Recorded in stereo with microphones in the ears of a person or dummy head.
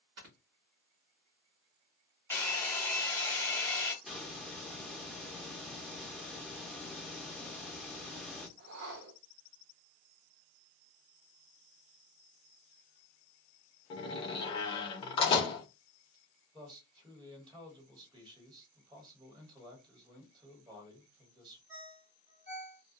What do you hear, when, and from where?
0.2 s snoring: 50° right (ahead or behind), 1.0 m
2.3 s a hair dryer: 15° left (ahead or behind), 0.8 m
4.0 s a hiss: 5° left (ahead or behind), 0.6 m
8.6 s a whoosh: 55° right (ahead or behind), 0.6 m
13.9 s a door slam: 30° left (ahead or behind), 0.6 m
16.5 s a man speaking: 20° right (ahead or behind), 1.3 m
21.7 s a ringtone: 60° right (ahead or behind), 1.5 m